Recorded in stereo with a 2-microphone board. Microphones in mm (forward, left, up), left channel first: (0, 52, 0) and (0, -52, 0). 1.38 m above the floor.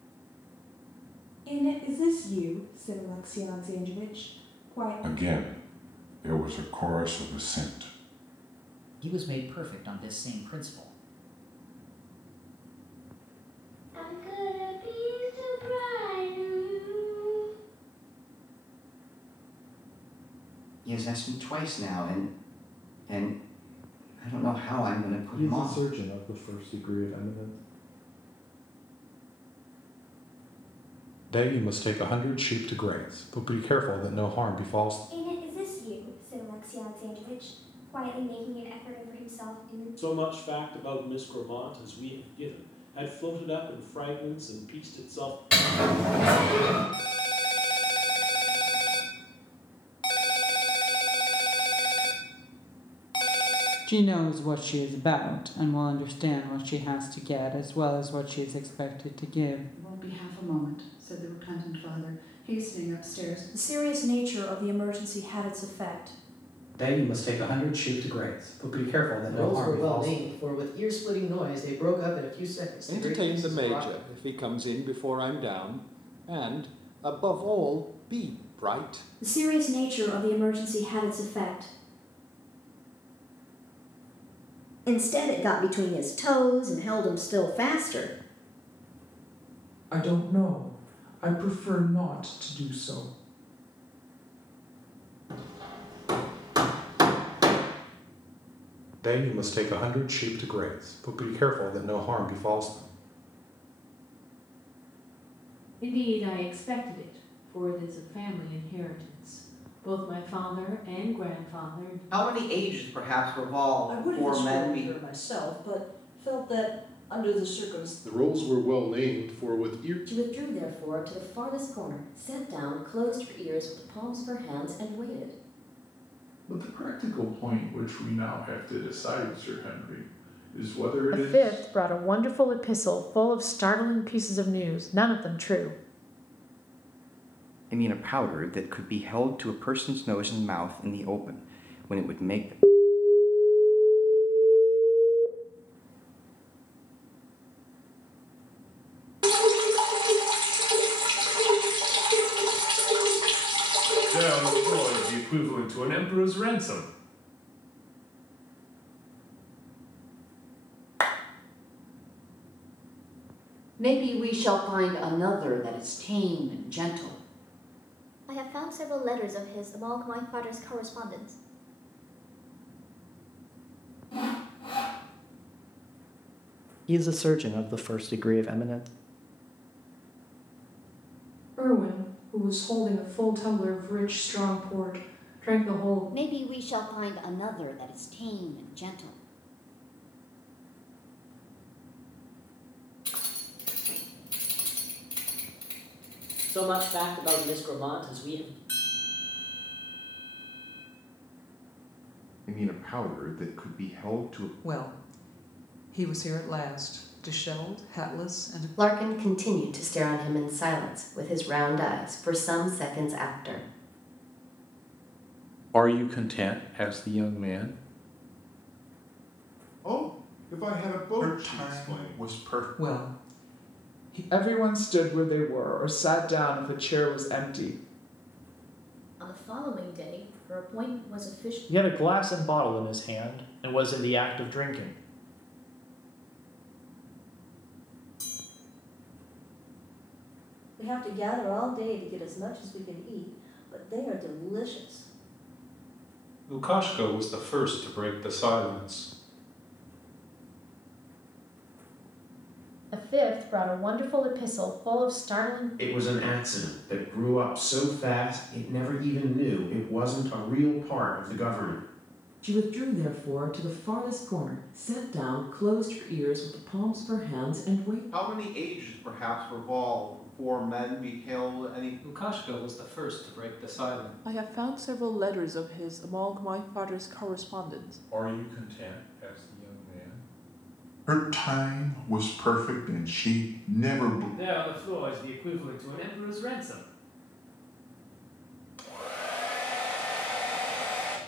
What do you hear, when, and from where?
1.5 s a woman speaking: 50° left (ahead or behind), 1.7 m
5.0 s a man speaking: 40° right (ahead or behind), 1.0 m
9.0 s a man speaking: 50° right (ahead or behind), 1.2 m
13.9 s singing: 10° right (ahead or behind), 1.8 m
20.9 s a man speaking: 50° left (ahead or behind), 2 m
25.4 s a man speaking: 75° left (ahead or behind), 0.8 m
31.3 s a man speaking: 55° left (ahead or behind), 0.9 m
35.1 s a woman speaking: 10° left (ahead or behind), 4.5 m
40.0 s a man speaking: 80° left, 1.8 m
45.5 s a sliding door: 10° left (ahead or behind), 3.5 m
46.9 s a ringtone: 45° left (ahead or behind), 0.5 m
53.9 s a woman speaking: 45° left (ahead or behind), 0.7 m
59.8 s a woman speaking: 20° left (ahead or behind), 3 m
63.5 s a woman speaking: 25° right (ahead or behind), 1.8 m
66.8 s a man speaking: 40° left (ahead or behind), 3 m
69.3 s a man speaking: 40° left (ahead or behind), 3.5 m
72.9 s a man speaking: 50° right (ahead or behind), 0.7 m
79.2 s a woman speaking: 20° left (ahead or behind), 2.5 m
84.9 s a woman speaking: 25° left (ahead or behind), 1.3 m
89.9 s a woman speaking: 15° left (ahead or behind), 2.5 m
95.3 s hammering: 40° right (ahead or behind), 0.9 m
99.0 s a man speaking: 35° right (ahead or behind), 1.1 m
105.8 s a woman speaking: 20° left (ahead or behind), 2 m
112.1 s a man speaking: 10° left (ahead or behind), 2 m
113.9 s a woman speaking: 65° left (ahead or behind), 2.5 m
118.0 s a man speaking: 10° right (ahead or behind), 1.5 m
120.1 s a woman speaking: 20° right (ahead or behind), 2.5 m
126.5 s a man speaking: 40° left (ahead or behind), 2.5 m
131.1 s a woman speaking: 25° left (ahead or behind), 0.6 m
137.7 s a man speaking: 20° right (ahead or behind), 0.6 m
142.6 s an alarm: centre (ahead or behind), 0.6 m
149.2 s dripping: 45° right (ahead or behind), 0.7 m
154.1 s a man speaking: 10° left (ahead or behind), 3 m
161.0 s a clap: 25° left (ahead or behind), 0.9 m
163.8 s a woman speaking: 10° right (ahead or behind), 1.3 m
168.3 s a woman speaking: 20° right (ahead or behind), 1.1 m
174.1 s sawing: 55° left (ahead or behind), 1.1 m
176.9 s a man speaking: 5° right (ahead or behind), 0.5 m
181.6 s a woman speaking: 20° left (ahead or behind), 4.5 m
186.1 s a woman speaking: 70° left (ahead or behind), 0.8 m
193.1 s keys jangling: 40° right (ahead or behind), 1.2 m
196.5 s a man speaking: 15° right (ahead or behind), 2 m
198.7 s a bell: 20° left (ahead or behind), 3.5 m
202.5 s a man speaking: 5° left (ahead or behind), 0.8 m
204.6 s a woman speaking: 30° left (ahead or behind), 1.0 m
208.8 s a woman speaking: centre (ahead or behind), 1.8 m
215.7 s a man speaking: 10° left (ahead or behind), 0.7 m
219.8 s a man speaking: 35° left (ahead or behind), 1.6 m
221.2 s a man speaking: 30° right (ahead or behind), 1.6 m
222.8 s a woman speaking: 45° left (ahead or behind), 1.0 m
224.3 s a woman speaking: 60° left (ahead or behind), 1.0 m
229.2 s a woman speaking: 10° right (ahead or behind), 2.5 m
231.7 s a man speaking: 50° left (ahead or behind), 1.0 m
238.2 s a chime: 30° left (ahead or behind), 4.5 m
240.8 s a woman speaking: 30° left (ahead or behind), 4 m
246.5 s a man speaking: centre (ahead or behind), 2.5 m
252.9 s a woman speaking: 45° right (ahead or behind), 1.0 m
255.8 s a man speaking: 25° left (ahead or behind), 4.5 m
262.4 s a woman speaking: 20° right (ahead or behind), 1.6 m
268.1 s a man speaking: 10° left (ahead or behind), 2 m
272.0 s a man speaking: centre (ahead or behind), 3 m
274.2 s a woman speaking: 30° right (ahead or behind), 0.6 m
278.1 s a man speaking: 20° left (ahead or behind), 5 m
281.1 s a man speaking: 25° left (ahead or behind), 1.8 m
284.4 s a man speaking: 30° left (ahead or behind), 1.5 m
288.8 s a hair dryer: 15° left (ahead or behind), 1.1 m